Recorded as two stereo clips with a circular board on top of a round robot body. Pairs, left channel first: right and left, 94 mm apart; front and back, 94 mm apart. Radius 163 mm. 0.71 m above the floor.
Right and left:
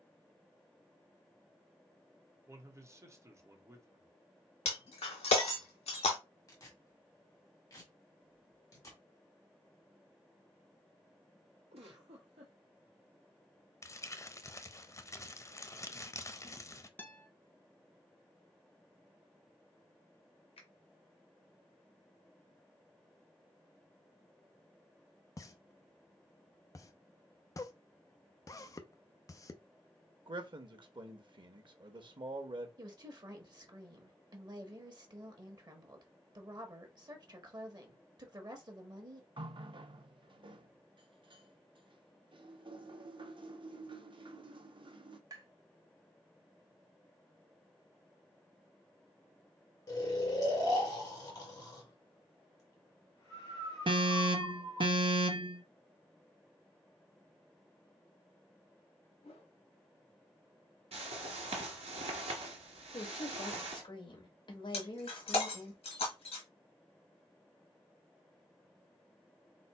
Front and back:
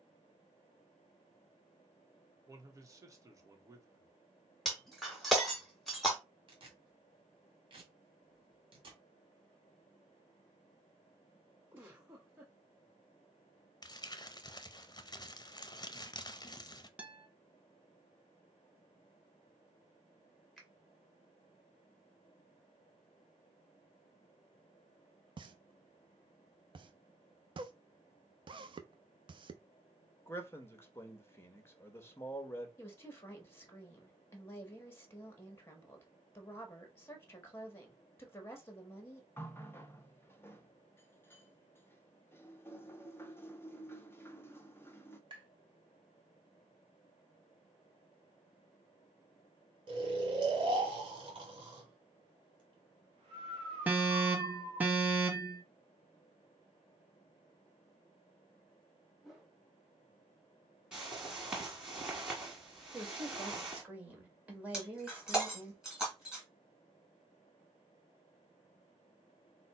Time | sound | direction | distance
2.5 | a man speaking | 135° left | 1.3 m
4.7 | breaking glass | 90° right | 0.6 m
6.5 | tearing paper | 145° right | 1.7 m
11.7 | a giggle | 110° left | 1.3 m
13.8 | crumpling | 40° right | 0.7 m
17.0 | a guitar | 125° right | 1.0 m
20.6 | a finger snap | 95° right | 2 m
25.4 | a pop | 145° right | 0.6 m
30.3 | a man speaking | 60° left | 1.1 m
32.8 | a woman speaking | 60° left | 1.3 m
39.4 | a running tap | 65° left | 0.8 m
45.3 | tapping | 140° left | 1.0 m
49.9 | snoring | 140° right | 1.6 m
53.9 | an alarm | 105° left | 1.2 m
59.2 | a whoosh | 90° right | 1.4 m
60.9 | a whoosh | 95° left | 1.3 m
62.9 | a woman speaking | 110° right | 2 m
64.7 | breaking glass | 95° right | 1.8 m